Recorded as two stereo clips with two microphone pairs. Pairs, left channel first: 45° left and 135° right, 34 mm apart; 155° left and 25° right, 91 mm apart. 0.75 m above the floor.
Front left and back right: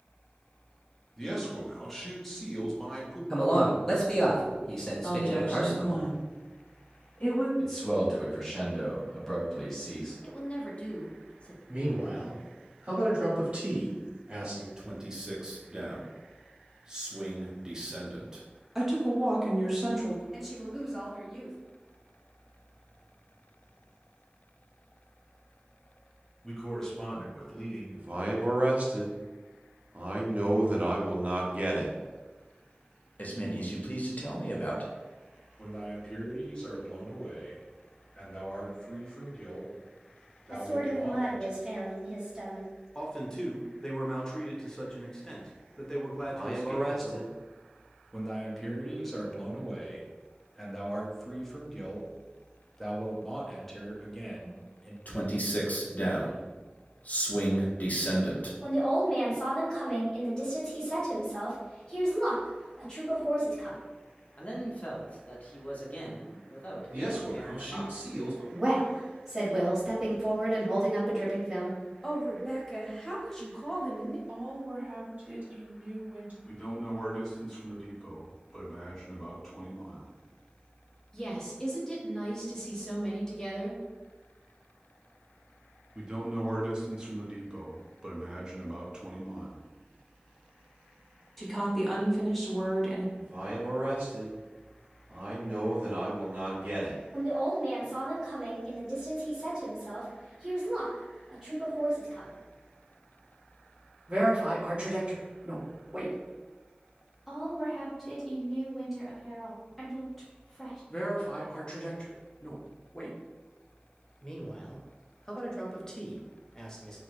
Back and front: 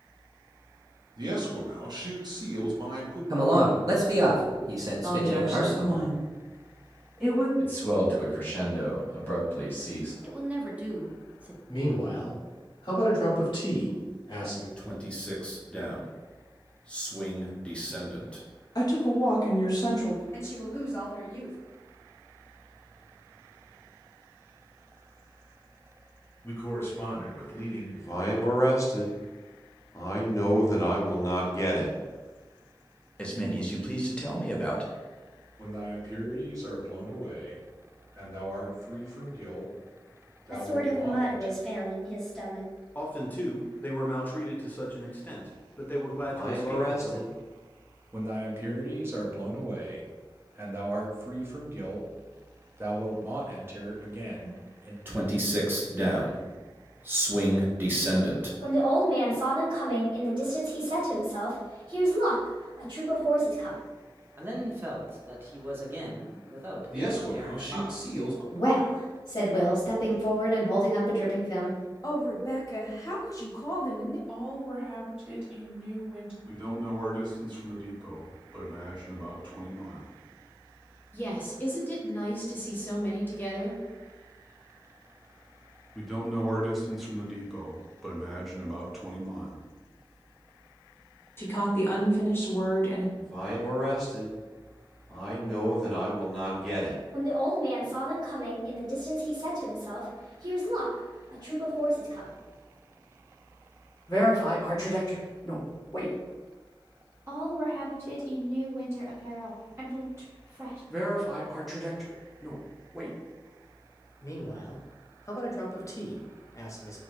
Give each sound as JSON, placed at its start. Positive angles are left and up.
{"t": 1.2, "sound": "a man speaking", "azimuth_deg": -40, "distance_m": 0.9}
{"t": 3.3, "sound": "a man speaking", "azimuth_deg": -30, "distance_m": 0.7}
{"t": 5.0, "sound": "a woman speaking", "azimuth_deg": 60, "distance_m": 1.2}
{"t": 7.6, "sound": "a man speaking", "azimuth_deg": 115, "distance_m": 1.1}
{"t": 10.2, "sound": "a woman speaking", "azimuth_deg": 25, "distance_m": 0.6}
{"t": 11.7, "sound": "a man speaking", "azimuth_deg": -170, "distance_m": 1.3}
{"t": 14.8, "sound": "a man speaking", "azimuth_deg": -140, "distance_m": 0.6}
{"t": 18.8, "sound": "a woman speaking", "azimuth_deg": 145, "distance_m": 0.8}
{"t": 20.3, "sound": "a woman speaking", "azimuth_deg": 145, "distance_m": 1.0}
{"t": 26.4, "sound": "a man speaking", "azimuth_deg": 110, "distance_m": 0.9}
{"t": 27.9, "sound": "a man speaking", "azimuth_deg": -160, "distance_m": 0.6}
{"t": 33.2, "sound": "a man speaking", "azimuth_deg": 75, "distance_m": 0.6}
{"t": 35.6, "sound": "a man speaking", "azimuth_deg": -10, "distance_m": 1.3}
{"t": 40.5, "sound": "a woman speaking", "azimuth_deg": -125, "distance_m": 1.0}
{"t": 43.0, "sound": "a man speaking", "azimuth_deg": 100, "distance_m": 0.6}
{"t": 46.2, "sound": "a man speaking", "azimuth_deg": 135, "distance_m": 0.7}
{"t": 48.1, "sound": "a man speaking", "azimuth_deg": -35, "distance_m": 0.7}
{"t": 55.0, "sound": "a man speaking", "azimuth_deg": 30, "distance_m": 0.6}
{"t": 58.6, "sound": "a woman speaking", "azimuth_deg": -20, "distance_m": 1.9}
{"t": 64.4, "sound": "a man speaking", "azimuth_deg": 25, "distance_m": 0.7}
{"t": 66.9, "sound": "a man speaking", "azimuth_deg": -110, "distance_m": 2.0}
{"t": 68.5, "sound": "a woman speaking", "azimuth_deg": 170, "distance_m": 1.0}
{"t": 72.0, "sound": "a woman speaking", "azimuth_deg": 120, "distance_m": 0.7}
{"t": 74.3, "sound": "a woman speaking", "azimuth_deg": -105, "distance_m": 1.9}
{"t": 76.5, "sound": "a man speaking", "azimuth_deg": -35, "distance_m": 1.7}
{"t": 81.1, "sound": "a woman speaking", "azimuth_deg": 105, "distance_m": 0.8}
{"t": 86.0, "sound": "a man speaking", "azimuth_deg": -110, "distance_m": 0.6}
{"t": 91.4, "sound": "a woman speaking", "azimuth_deg": 130, "distance_m": 0.7}
{"t": 93.2, "sound": "a man speaking", "azimuth_deg": -115, "distance_m": 1.6}
{"t": 97.1, "sound": "a woman speaking", "azimuth_deg": -65, "distance_m": 1.4}
{"t": 104.1, "sound": "a man speaking", "azimuth_deg": -175, "distance_m": 1.2}
{"t": 107.3, "sound": "a woman speaking", "azimuth_deg": -45, "distance_m": 1.0}
{"t": 110.9, "sound": "a man speaking", "azimuth_deg": 50, "distance_m": 0.6}
{"t": 114.2, "sound": "a man speaking", "azimuth_deg": 110, "distance_m": 0.6}